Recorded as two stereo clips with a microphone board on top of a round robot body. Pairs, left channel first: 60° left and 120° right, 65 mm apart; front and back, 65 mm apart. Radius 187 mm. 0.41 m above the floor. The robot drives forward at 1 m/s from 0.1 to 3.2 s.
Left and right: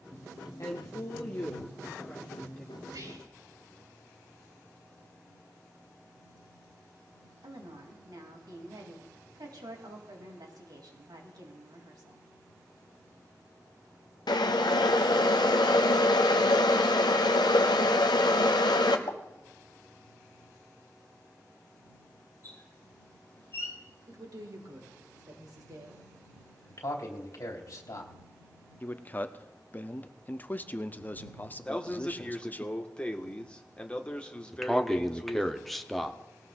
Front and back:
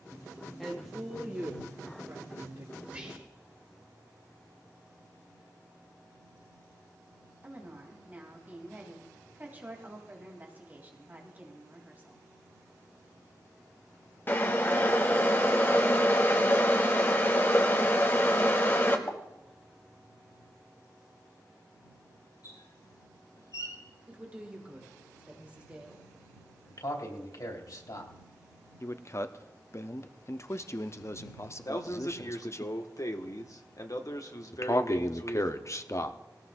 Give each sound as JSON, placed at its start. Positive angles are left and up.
{"t": 0.6, "sound": "a woman speaking", "azimuth_deg": 90, "distance_m": 1.9}
{"t": 2.9, "sound": "whispering", "azimuth_deg": -105, "distance_m": 6.5}
{"t": 7.4, "sound": "a woman speaking", "azimuth_deg": -120, "distance_m": 3.0}
{"t": 14.3, "sound": "boiling", "azimuth_deg": 60, "distance_m": 0.8}
{"t": 19.1, "sound": "a pop", "azimuth_deg": 55, "distance_m": 1.5}
{"t": 22.4, "sound": "a squeak", "azimuth_deg": 10, "distance_m": 5.0}
{"t": 24.1, "sound": "a woman speaking", "azimuth_deg": -110, "distance_m": 2.5}
{"t": 26.7, "sound": "a man speaking", "azimuth_deg": 25, "distance_m": 3.0}
{"t": 28.8, "sound": "a man speaking", "azimuth_deg": 10, "distance_m": 0.9}
{"t": 31.6, "sound": "a man speaking", "azimuth_deg": -10, "distance_m": 1.7}
{"t": 34.5, "sound": "a man speaking", "azimuth_deg": -30, "distance_m": 1.1}